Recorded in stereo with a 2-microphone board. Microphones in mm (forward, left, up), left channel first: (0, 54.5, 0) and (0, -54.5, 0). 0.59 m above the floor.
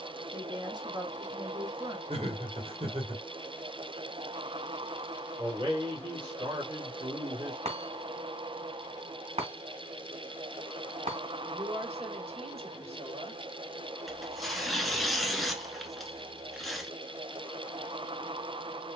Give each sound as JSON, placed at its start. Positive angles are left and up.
{"t": 0.3, "sound": "a woman speaking", "side_deg": -40, "distance_m": 1.2}
{"t": 2.1, "sound": "laughter", "side_deg": -60, "distance_m": 2.0}
{"t": 5.4, "sound": "a man speaking", "side_deg": -40, "distance_m": 1.9}
{"t": 7.7, "sound": "a chime", "side_deg": -80, "distance_m": 1.9}
{"t": 11.5, "sound": "a woman speaking", "side_deg": -65, "distance_m": 2.5}
{"t": 14.1, "sound": "tearing paper", "side_deg": 0, "distance_m": 1.1}